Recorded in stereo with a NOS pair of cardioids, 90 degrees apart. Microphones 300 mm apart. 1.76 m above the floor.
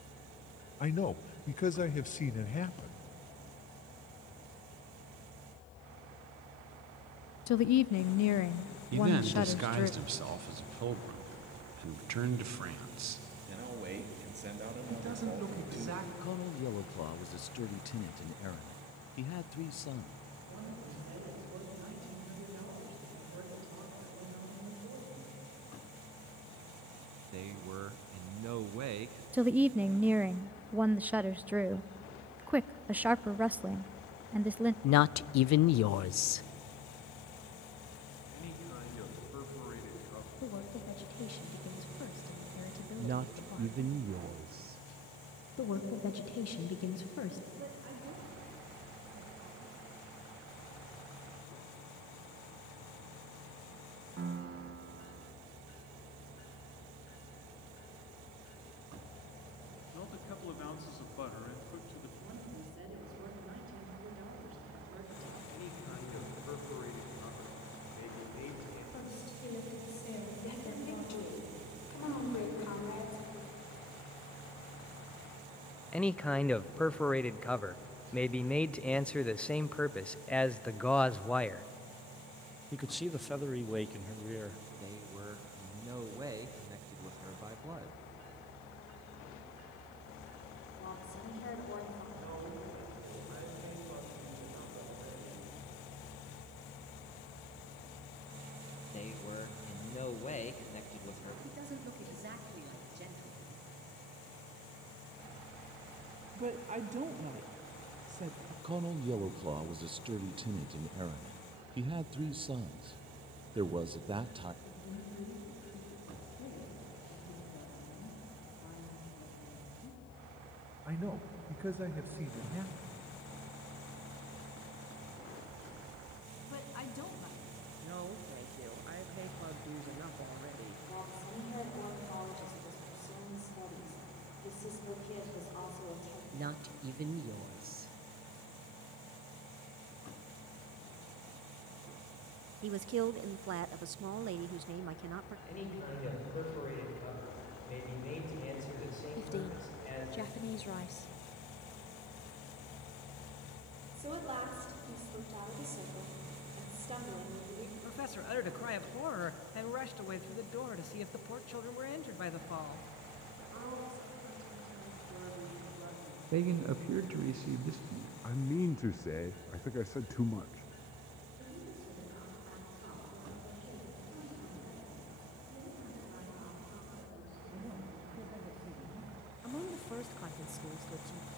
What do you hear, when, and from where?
0.8 s a man speaking: 25° left, 0.7 m
7.5 s a woman speaking: 70° left, 0.8 m
8.9 s a man speaking: 65° right, 1.5 m
13.5 s a man speaking: 35° right, 3 m
14.9 s a man speaking: 60° right, 3 m
16.2 s a man speaking: 60° left, 0.8 m
20.4 s a woman speaking: 65° right, 9 m
27.3 s a man speaking: 70° right, 0.8 m
29.3 s a woman speaking: 5° right, 0.5 m
34.8 s a woman speaking: 65° left, 0.6 m
38.3 s a man speaking: 60° left, 3.5 m
40.4 s a woman speaking: 60° left, 3 m
43.0 s a woman speaking: 35° right, 0.5 m
45.6 s a woman speaking: 55° left, 2 m
47.5 s a woman speaking: 45° right, 4.5 m
54.2 s a piano: 40° right, 1.5 m
59.9 s a man speaking: 60° left, 3 m
62.2 s a woman speaking: 50° right, 6 m
65.5 s a man speaking: 60° left, 5 m
68.9 s a woman speaking: 35° left, 8.5 m
70.4 s a woman speaking: 65° left, 7 m
75.9 s a man speaking: 5° left, 0.9 m
82.7 s a man speaking: straight ahead, 0.9 m
84.8 s a man speaking: 10° right, 1.5 m
90.8 s a woman speaking: 45° left, 5 m
92.2 s a woman speaking: 55° right, 7 m
98.9 s a man speaking: 25° left, 2 m
101.4 s a man speaking: 35° right, 4.5 m
106.3 s a woman speaking: 25° right, 1.4 m
108.6 s a man speaking: 15° right, 1.1 m
114.6 s a woman speaking: 55° left, 5 m
120.8 s a man speaking: 5° right, 2 m
126.5 s a woman speaking: 70° left, 2 m
127.8 s a woman speaking: 45° right, 1.5 m
130.9 s a woman speaking: 20° left, 6 m
136.3 s a woman speaking: 30° right, 1.5 m
142.6 s a woman speaking: 55° right, 0.6 m
145.5 s a man speaking: 25° left, 8.5 m
149.2 s a woman speaking: 35° left, 1.0 m
153.9 s a woman speaking: 20° right, 5.5 m
157.8 s a man speaking: 55° left, 1.6 m
163.4 s a woman speaking: 50° right, 5.5 m
166.3 s a man speaking: 65° right, 1.1 m
168.2 s a man speaking: 10° left, 0.6 m
171.4 s a woman speaking: 40° right, 7.5 m
177.5 s a man speaking: 15° right, 4 m
179.4 s a woman speaking: straight ahead, 1.4 m